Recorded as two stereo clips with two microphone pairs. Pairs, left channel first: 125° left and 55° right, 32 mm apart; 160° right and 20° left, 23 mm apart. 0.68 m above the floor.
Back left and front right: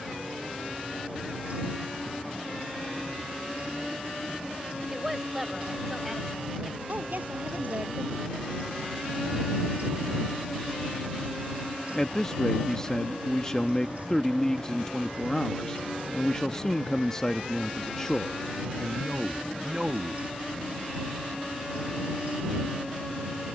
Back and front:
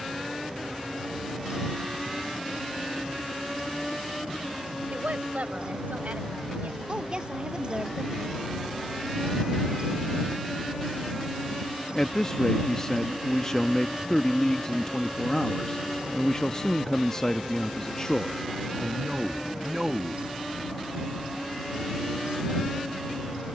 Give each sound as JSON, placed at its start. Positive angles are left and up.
{"t": 4.9, "sound": "a woman speaking", "azimuth_deg": 25}
{"t": 6.9, "sound": "a woman speaking", "azimuth_deg": -30}
{"t": 11.9, "sound": "a man speaking", "azimuth_deg": 170}
{"t": 18.7, "sound": "a man speaking", "azimuth_deg": -20}